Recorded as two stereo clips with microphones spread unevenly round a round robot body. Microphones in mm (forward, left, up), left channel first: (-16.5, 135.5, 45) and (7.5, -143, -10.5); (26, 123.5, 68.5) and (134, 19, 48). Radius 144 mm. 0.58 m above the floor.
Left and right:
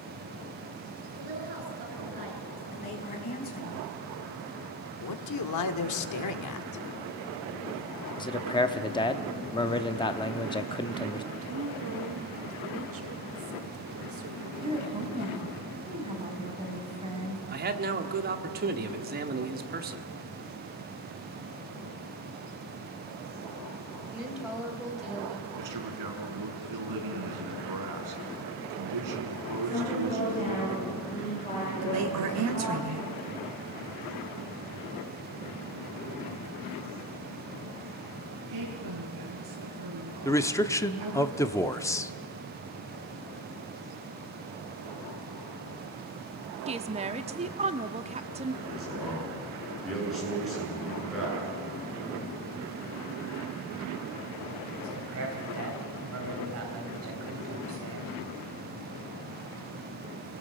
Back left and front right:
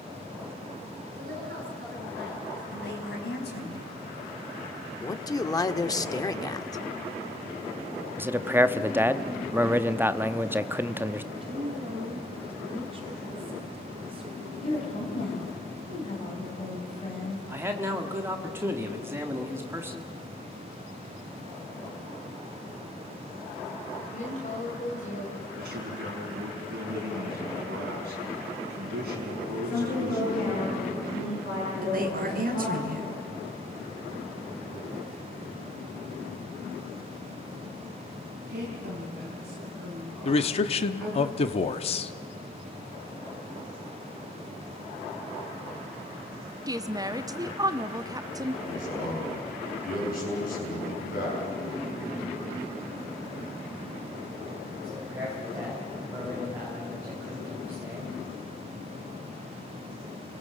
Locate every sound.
1.2 s a woman speaking: 90° right, 8 m
2.7 s a woman speaking: 155° left, 4.5 m
5.0 s a man speaking: 65° left, 1.5 m
8.2 s a man speaking: 15° left, 0.8 m
11.3 s a woman speaking: 85° right, 1.5 m
14.6 s a woman speaking: 155° right, 4 m
17.5 s a man speaking: 105° right, 1.6 m
24.1 s a woman speaking: 170° right, 3.5 m
25.6 s a man speaking: 70° right, 5 m
29.6 s a woman speaking: 160° left, 7 m
31.8 s a woman speaking: 60° right, 1.9 m
38.5 s a woman speaking: 90° right, 9.5 m
40.2 s a man speaking: straight behind, 0.8 m
46.7 s a woman speaking: 65° right, 0.9 m
48.6 s a man speaking: 175° right, 9 m
54.8 s a man speaking: 120° right, 3.5 m